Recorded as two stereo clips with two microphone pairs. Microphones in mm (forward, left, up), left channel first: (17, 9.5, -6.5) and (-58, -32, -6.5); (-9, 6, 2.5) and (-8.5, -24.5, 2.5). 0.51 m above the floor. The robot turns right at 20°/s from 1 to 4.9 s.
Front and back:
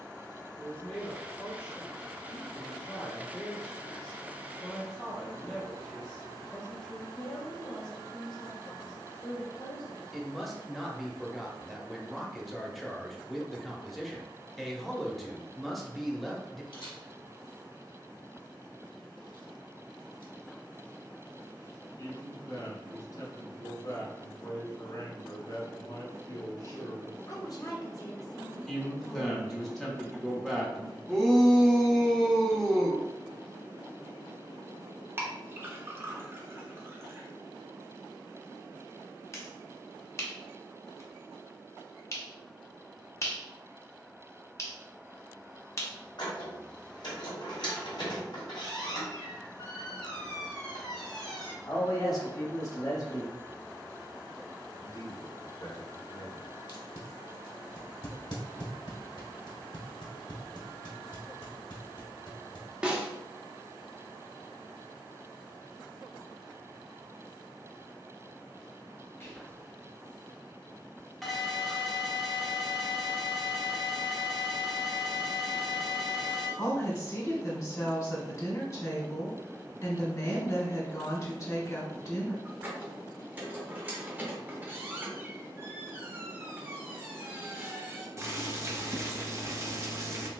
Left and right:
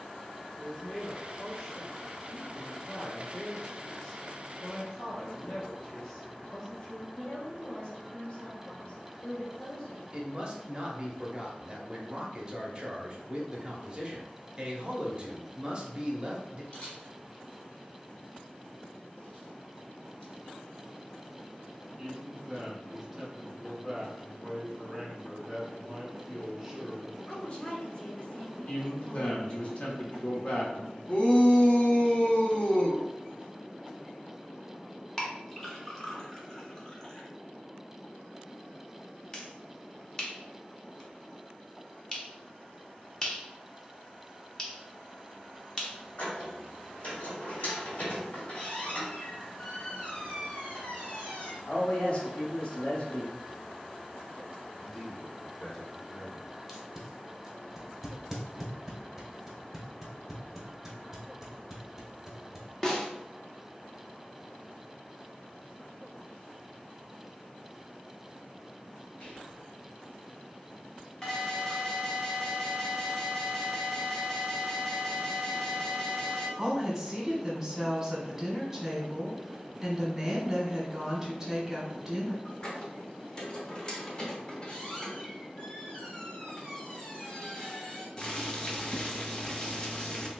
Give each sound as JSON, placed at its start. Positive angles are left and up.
{"t": 0.6, "sound": "a man speaking", "azimuth_deg": 40, "distance_m": 1.1}
{"t": 7.2, "sound": "a woman speaking", "azimuth_deg": 30, "distance_m": 1.7}
{"t": 10.1, "sound": "a man speaking", "azimuth_deg": -65, "distance_m": 0.7}
{"t": 16.7, "sound": "a camera shutter", "azimuth_deg": 35, "distance_m": 1.9}
{"t": 22.0, "sound": "a man speaking", "azimuth_deg": -5, "distance_m": 1.7}
{"t": 27.3, "sound": "a woman speaking", "azimuth_deg": 45, "distance_m": 1.1}
{"t": 28.7, "sound": "a man speaking", "azimuth_deg": 115, "distance_m": 1.2}
{"t": 31.1, "sound": "a shout", "azimuth_deg": 115, "distance_m": 1.2}
{"t": 35.2, "sound": "a clink", "azimuth_deg": 160, "distance_m": 1.0}
{"t": 39.3, "sound": "a finger snap", "azimuth_deg": 50, "distance_m": 0.9}
{"t": 46.2, "sound": "a squeak", "azimuth_deg": 50, "distance_m": 2.0}
{"t": 51.6, "sound": "a man speaking", "azimuth_deg": 55, "distance_m": 1.3}
{"t": 54.8, "sound": "a man speaking", "azimuth_deg": 25, "distance_m": 1.5}
{"t": 56.7, "sound": "tape being pulled", "azimuth_deg": 0, "distance_m": 1.1}
{"t": 62.8, "sound": "a snare drum", "azimuth_deg": 145, "distance_m": 0.8}
{"t": 69.2, "sound": "whispering", "azimuth_deg": 80, "distance_m": 1.3}
{"t": 71.2, "sound": "an alarm", "azimuth_deg": 110, "distance_m": 1.0}
{"t": 76.6, "sound": "a woman speaking", "azimuth_deg": -10, "distance_m": 1.4}
{"t": 82.5, "sound": "a squeak", "azimuth_deg": 150, "distance_m": 1.1}
{"t": 88.2, "sound": "boiling", "azimuth_deg": 155, "distance_m": 0.9}